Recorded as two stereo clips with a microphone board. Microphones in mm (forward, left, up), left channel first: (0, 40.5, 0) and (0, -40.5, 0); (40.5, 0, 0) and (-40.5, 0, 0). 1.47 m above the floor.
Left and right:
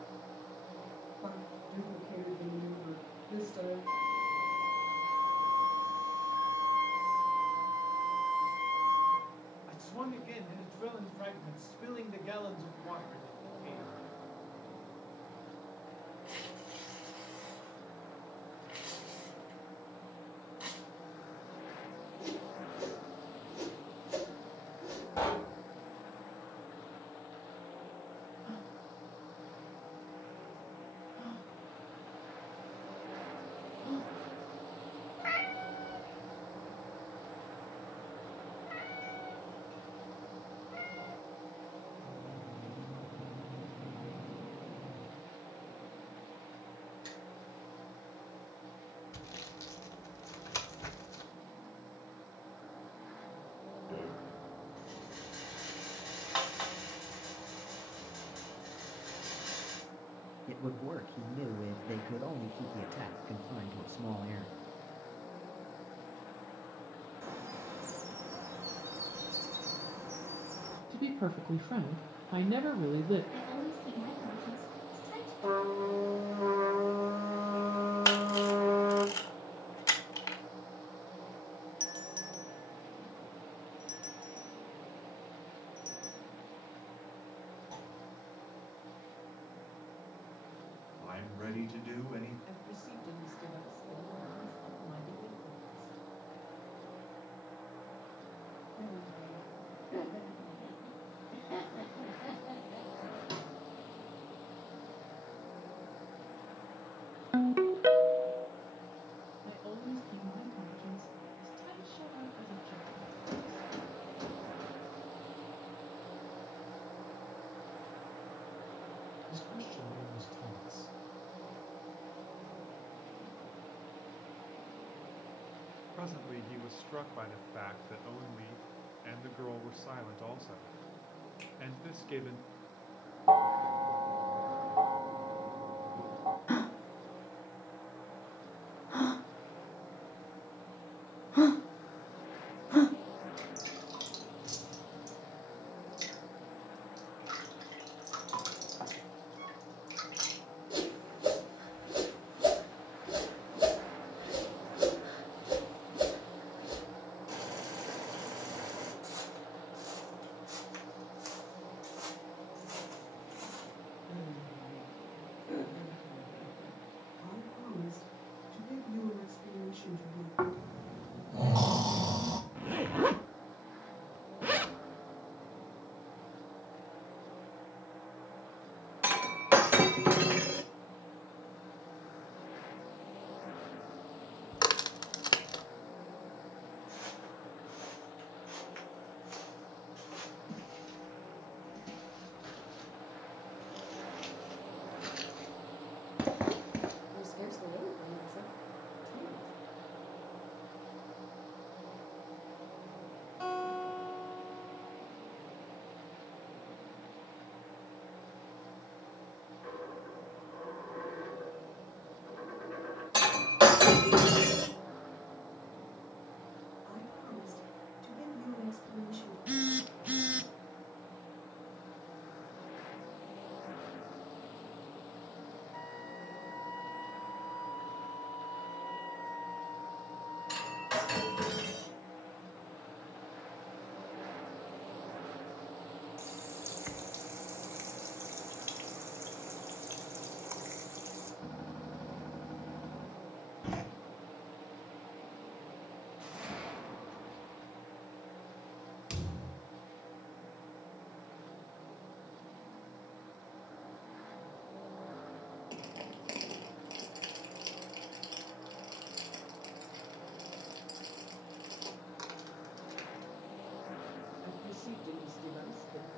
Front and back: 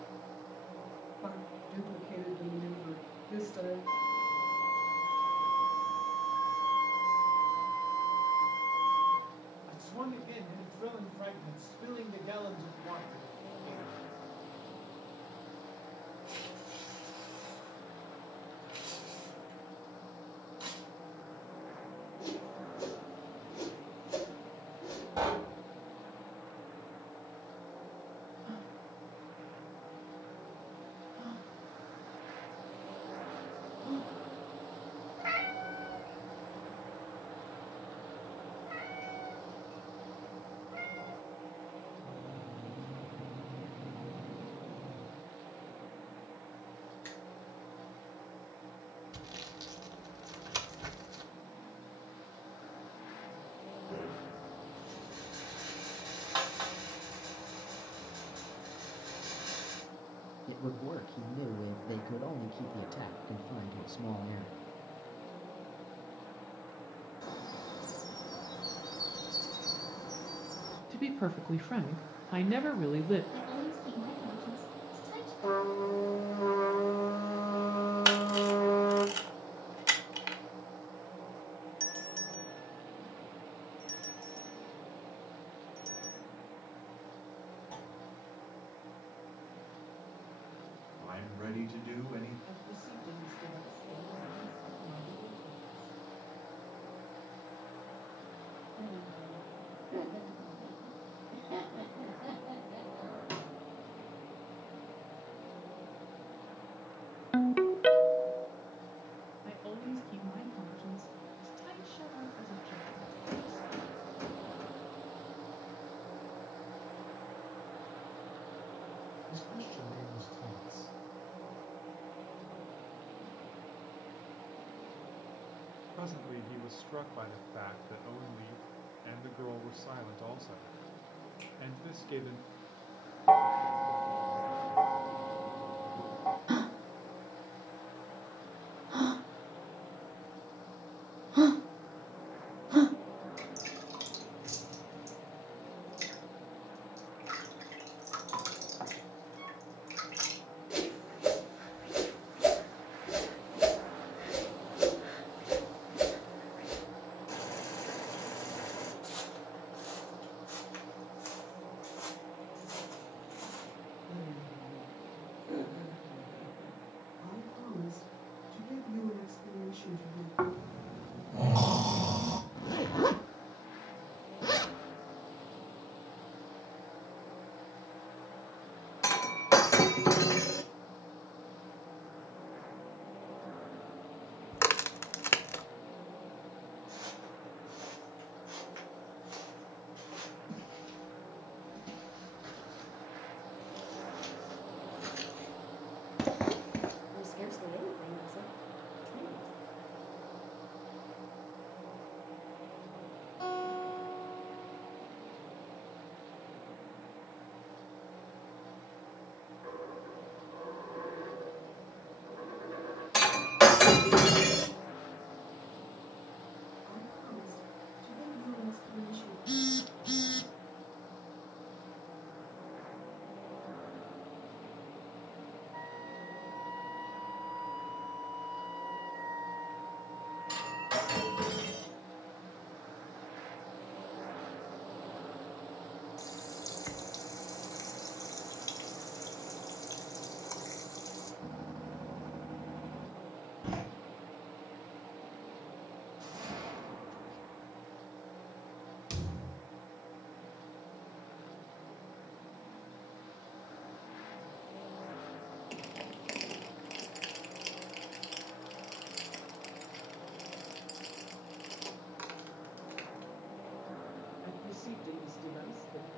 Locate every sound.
1.2 s a woman speaking: 90° right, 2.5 m
3.9 s a flute: 45° right, 1.3 m
9.7 s a man speaking: 170° left, 2 m
16.2 s tearing paper: 170° right, 4.5 m
22.2 s a whoosh: 50° right, 4 m
25.2 s knocking: 150° left, 3 m
28.4 s a gasp: 155° left, 4 m
35.2 s a cat meowing: 150° left, 1.9 m
42.0 s breathing: 150° left, 5 m
47.0 s a finger snap: 65° right, 2 m
49.1 s sawing: 140° left, 1.0 m
53.9 s a rattle: 175° right, 3.5 m
60.5 s a man speaking: 30° right, 0.7 m
67.2 s a bird: 35° right, 0.8 m
70.9 s a woman speaking: 85° right, 0.6 m
73.3 s a woman speaking: 155° left, 5.5 m
75.4 s a trumpet: 40° right, 1.6 m
78.0 s a camera shutter: 135° left, 1.3 m
81.8 s a doorbell: 80° right, 1.2 m
87.7 s a clunk: 70° right, 1.4 m
91.0 s a man speaking: 175° right, 4 m
92.5 s a woman speaking: straight behind, 3.5 m
98.8 s laughter: 160° left, 1.4 m
103.3 s a snare drum: 115° right, 1.2 m
107.3 s a ringtone: 70° right, 0.5 m
109.5 s a woman speaking: 95° right, 2 m
112.9 s a rattle: 125° right, 1.5 m
119.3 s a man speaking: 60° right, 5 m
126.0 s a man speaking: 165° right, 1.0 m
131.4 s a finger snap: 175° left, 5 m
133.3 s a bell: 85° right, 0.7 m
136.5 s a gasp: 150° left, 0.9 m
143.4 s dripping: 125° right, 1.7 m
149.4 s a violin: 60° right, 1.1 m
150.7 s a whoosh: 100° right, 3 m
157.3 s boiling: 55° right, 1.8 m
159.0 s footsteps: 80° right, 2 m; by 163.8 s 50° right, 4 m
164.1 s laughter: 145° left, 5 m
167.2 s a woman speaking: 170° right, 4.5 m
170.4 s snoring: 135° right, 1.7 m
172.6 s a zipper: 25° right, 0.6 m
179.0 s breaking glass: 35° right, 0.8 m
184.5 s a crack: 60° left, 0.6 m
186.9 s footsteps: 155° left, 4.5 m; by 190.3 s 175° left, 5 m
190.5 s footsteps: 175° left, 5 m; by 196.9 s 40° right, 1.6 m
197.1 s a woman speaking: 130° right, 1.7 m
203.4 s a guitar: 25° right, 3 m
209.6 s a dropped coin: 175° left, 6.5 m
213.1 s breaking glass: 85° right, 3 m
216.8 s a woman speaking: straight behind, 5.5 m
219.5 s a phone buzzing: 20° right, 0.5 m
225.7 s a flute: 175° right, 4.5 m
230.5 s breaking glass: 175° left, 6.5 m
236.2 s a running tap: 35° right, 0.8 m
241.4 s a gunshot: 165° left, 6.5 m
243.6 s a door slam: straight behind, 2.5 m
246.2 s a whoosh: 165° right, 1.1 m
249.1 s a thud: 170° right, 1.6 m
255.7 s crushing: 90° right, 1.2 m
262.1 s a crack: 120° right, 1.2 m
264.4 s a woman speaking: 50° right, 1.2 m